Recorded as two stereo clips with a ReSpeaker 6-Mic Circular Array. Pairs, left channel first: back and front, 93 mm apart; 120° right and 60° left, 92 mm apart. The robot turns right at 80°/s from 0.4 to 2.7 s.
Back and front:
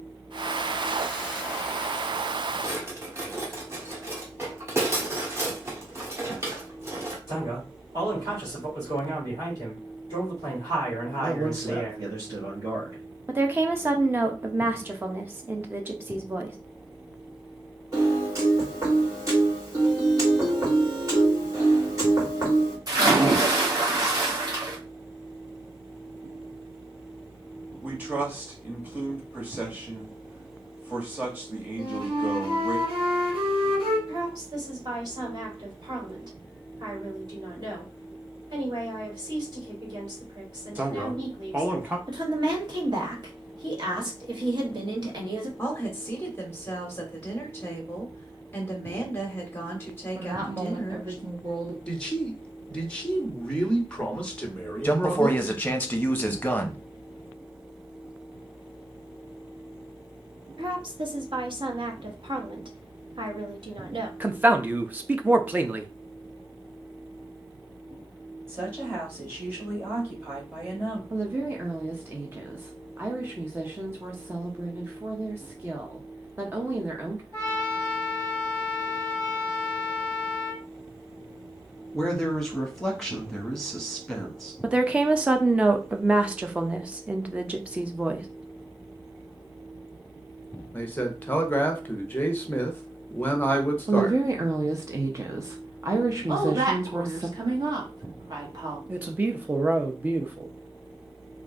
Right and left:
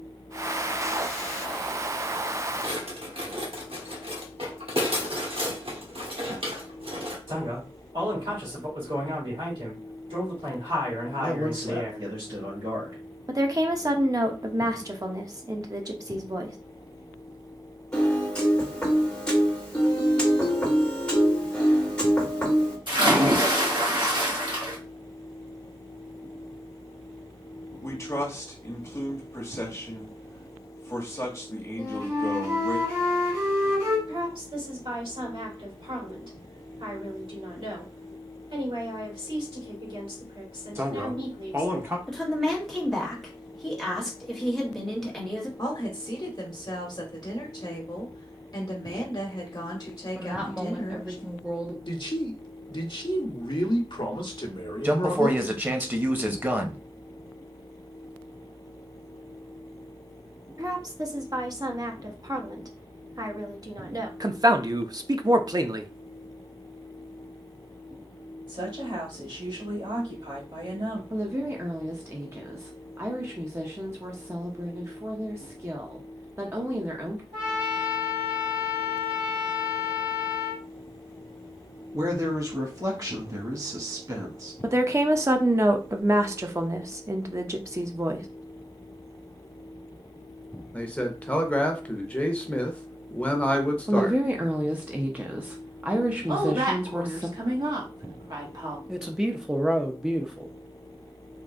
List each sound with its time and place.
2.6 s a drawer: 55° left, 1.2 m; by 7.2 s 60° left, 1.2 m
7.3 s a man speaking: 35° left, 2.5 m
11.2 s a man speaking: 35° left, 1.7 m
13.3 s a woman speaking: 50° left, 0.7 m
17.9 s a piano: 45° right, 1.7 m
22.9 s a splash: 40° left, 1.9 m
27.8 s a man speaking: 70° right, 1.4 m
31.8 s a flute: 5° left, 1.6 m
34.1 s a woman speaking: 40° left, 2.5 m
40.8 s a man speaking: 50° left, 0.9 m
42.1 s a woman speaking: 30° right, 1.5 m
45.6 s a woman speaking: 125° right, 1.1 m
50.1 s a woman speaking: 10° right, 1.0 m
51.9 s a man speaking: 105° right, 1.0 m
54.8 s a man speaking: 120° left, 0.7 m
60.6 s a woman speaking: 15° left, 0.8 m
64.2 s a man speaking: 60° left, 0.5 m
68.5 s a woman speaking: 65° left, 2.0 m
71.1 s a woman speaking: 40° left, 0.7 m
77.3 s a trumpet: 45° left, 1.8 m
81.9 s a man speaking: 95° left, 1.2 m
84.6 s a woman speaking: 60° left, 0.5 m
90.7 s a man speaking: 165° right, 0.7 m
93.9 s a woman speaking: straight ahead, 0.6 m
96.3 s a woman speaking: 30° left, 1.4 m
98.9 s a man speaking: 15° right, 0.5 m